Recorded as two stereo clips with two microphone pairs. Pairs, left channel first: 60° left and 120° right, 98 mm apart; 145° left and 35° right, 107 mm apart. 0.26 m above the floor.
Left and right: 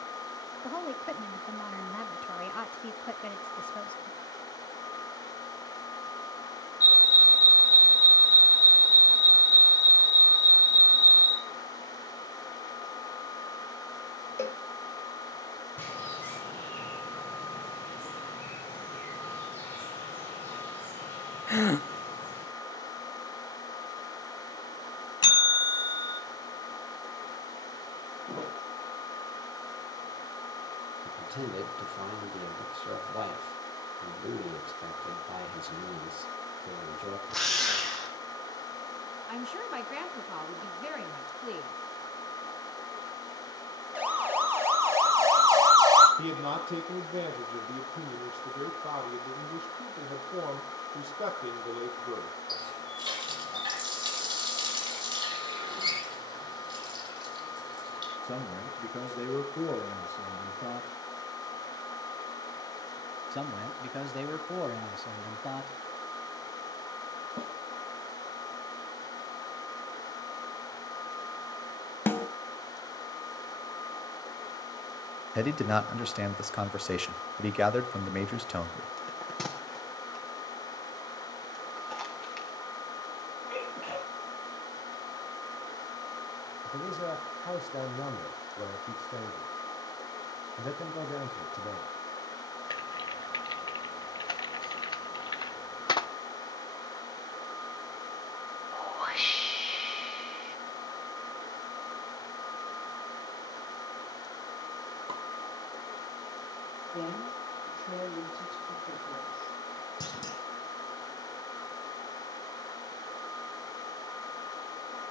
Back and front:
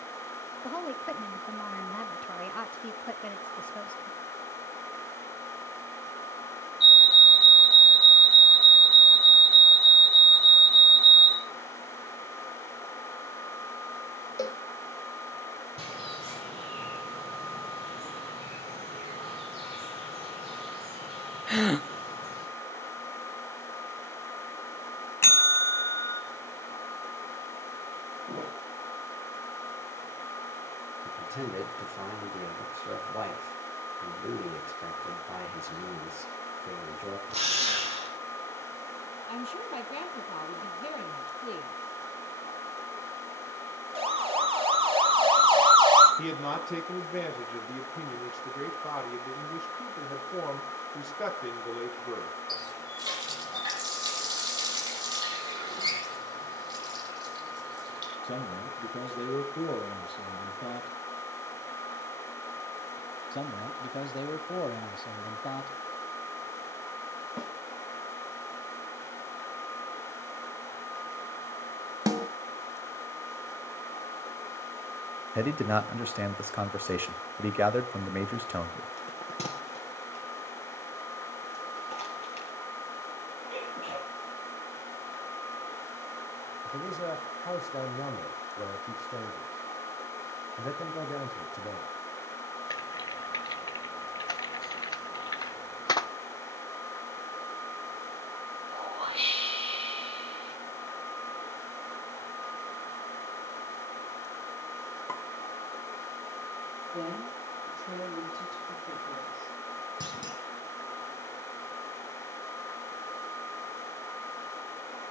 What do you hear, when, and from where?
0.6 s a woman speaking: 105° left, 1.0 m
6.8 s a fire alarm: 50° right, 5.5 m
14.4 s a cowbell: 110° left, 0.9 m
15.8 s a bird: 10° right, 8 m
21.5 s a gasp: 70° left, 0.5 m
25.2 s a bell: 90° left, 1.2 m
28.3 s a thud: 45° right, 9 m
31.1 s a man speaking: 100° right, 4.5 m
37.3 s a drill: 25° right, 6 m
39.3 s a woman speaking: 155° left, 4 m
44.0 s a siren: 45° right, 3 m; by 46.1 s 75° right, 3.5 m
46.2 s a man speaking: 130° right, 4.5 m
52.5 s a running tap: 80° right, 6 m
58.2 s a man speaking: 120° left, 4.5 m
63.3 s a man speaking: 155° left, 1.4 m
67.4 s a snare drum: 120° right, 2.5 m
72.1 s a snare drum: 5° left, 1.3 m
75.3 s a man speaking: 45° right, 1.2 m
79.0 s a bell: 145° left, 4.5 m
83.5 s a sneeze: 15° right, 9 m
86.7 s a man speaking: 100° left, 2 m
92.7 s typing on a keyboard: 100° left, 0.6 m
98.7 s a whoosh: 35° right, 1.4 m
105.1 s a pop: 150° right, 0.9 m
106.9 s a woman speaking: 20° left, 9.5 m
110.0 s a clunk: 15° left, 2 m